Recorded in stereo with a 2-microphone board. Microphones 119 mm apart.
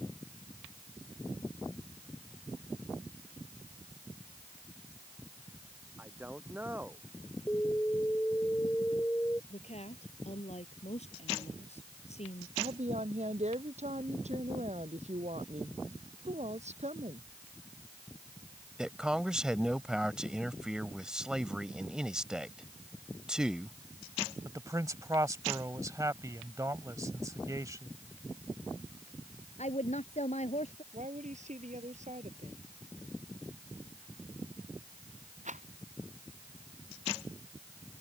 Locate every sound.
6.0 s a man speaking: 15° right (ahead or behind); by 7.0 s 20° right (ahead or behind)
7.5 s an alarm: 15° left (ahead or behind)
9.5 s a woman speaking: 65° left (ahead or behind)
12.6 s a woman speaking: 70° right (ahead or behind)
18.8 s a man speaking: 5° right (ahead or behind)
24.4 s a man speaking: 30° right (ahead or behind)
29.6 s a woman speaking: 70° left (ahead or behind)
30.9 s a woman speaking: 75° right (ahead or behind)
35.5 s a rattle: 90° right